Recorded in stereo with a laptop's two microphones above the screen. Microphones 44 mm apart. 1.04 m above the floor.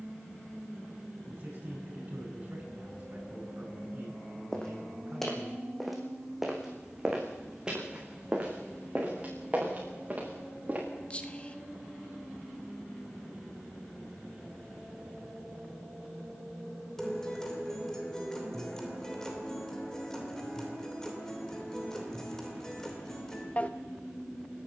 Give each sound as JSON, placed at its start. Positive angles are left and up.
{"t": 1.3, "sound": "a man speaking", "side_deg": -25, "distance_m": 8.0}
{"t": 4.5, "sound": "footsteps", "side_deg": 15, "distance_m": 4.0}
{"t": 11.1, "sound": "whispering", "side_deg": 25, "distance_m": 1.3}
{"t": 17.0, "sound": "a guitar", "side_deg": 10, "distance_m": 2.5}
{"t": 23.6, "sound": "a drawer", "side_deg": 30, "distance_m": 1.0}